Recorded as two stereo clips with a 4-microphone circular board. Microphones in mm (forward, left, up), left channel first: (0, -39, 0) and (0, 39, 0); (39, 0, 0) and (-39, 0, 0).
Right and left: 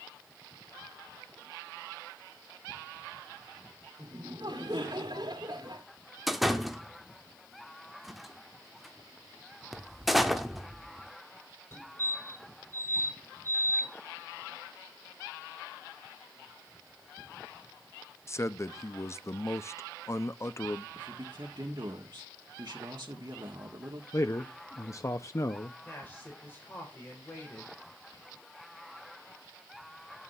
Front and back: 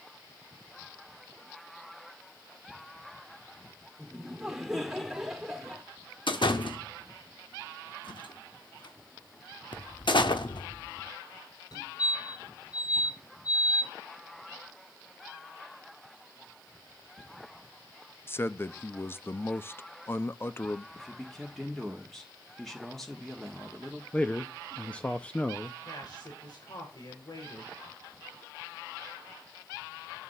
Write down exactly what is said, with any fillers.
Said that he was the most unutterable. If he be kept indoors, he should also be allowed a little. Later, in the soft snow, Cass sipped his coffee and waited.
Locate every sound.
4.0 s laughter: 95° left, 2.5 m
6.3 s a door slam: straight ahead, 1.2 m
11.7 s a fire alarm: 30° right, 7 m
18.3 s a man speaking: 50° right, 0.6 m
20.9 s a man speaking: 85° left, 1.5 m
24.1 s a man speaking: 65° right, 0.7 m
25.9 s a man speaking: 25° right, 3.5 m